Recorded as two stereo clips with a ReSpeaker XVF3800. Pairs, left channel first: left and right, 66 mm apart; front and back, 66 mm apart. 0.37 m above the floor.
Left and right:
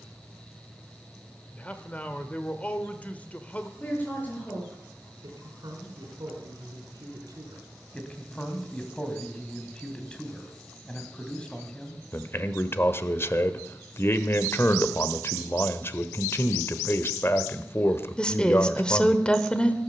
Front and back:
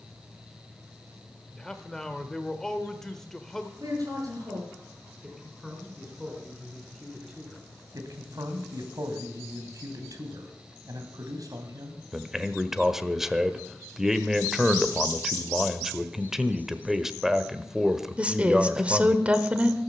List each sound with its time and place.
1.5 s a man speaking: 70° left, 1.3 m
3.8 s a woman speaking: 155° left, 8 m
5.2 s a man speaking: 95° right, 4 m
7.9 s a man speaking: 165° left, 2.5 m
12.1 s a man speaking: 100° left, 1.1 m
18.2 s a woman speaking: 145° left, 1.2 m